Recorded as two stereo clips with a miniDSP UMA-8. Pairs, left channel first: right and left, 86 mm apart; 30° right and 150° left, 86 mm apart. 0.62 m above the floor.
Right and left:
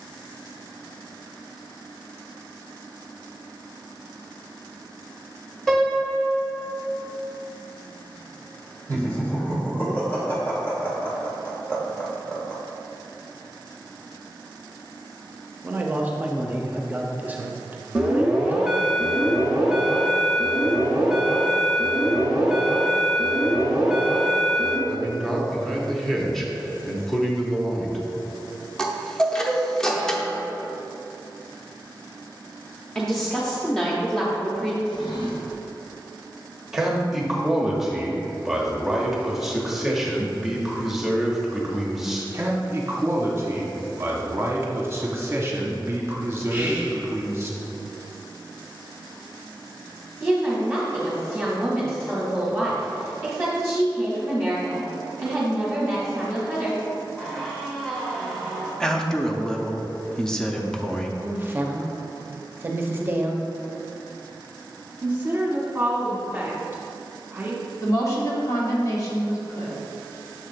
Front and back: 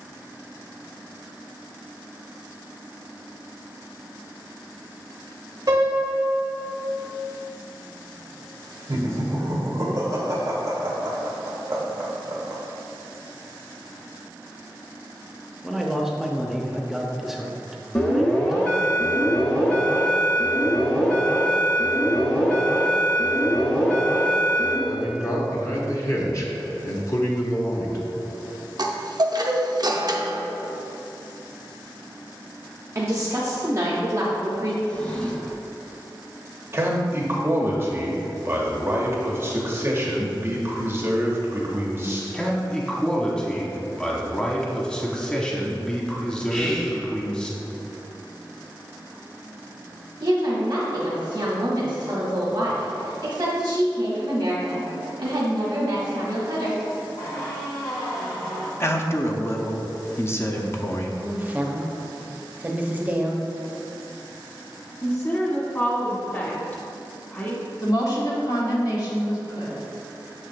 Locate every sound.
5.7 s a piano: 175° right, 1.3 m
8.9 s laughter: 160° right, 1.8 m
15.6 s a man speaking: 70° left, 0.6 m
17.9 s an alarm: 20° left, 1.1 m
24.9 s a man speaking: 5° right, 1.0 m
28.8 s a chime: 175° right, 0.6 m
33.0 s a woman speaking: 175° right, 0.8 m
34.8 s a drawer: 105° right, 1.0 m
36.7 s a man speaking: 170° left, 1.0 m
42.3 s a man speaking: 45° left, 1.0 m
46.5 s whispering: 35° left, 1.2 m
50.2 s a woman speaking: 175° left, 1.5 m
57.2 s a squeak: 15° right, 1.5 m
58.8 s a man speaking: 15° right, 0.6 m
61.2 s a woman speaking: 110° left, 0.7 m
65.0 s a woman speaking: 25° left, 1.3 m
67.8 s a woman speaking: 55° right, 1.4 m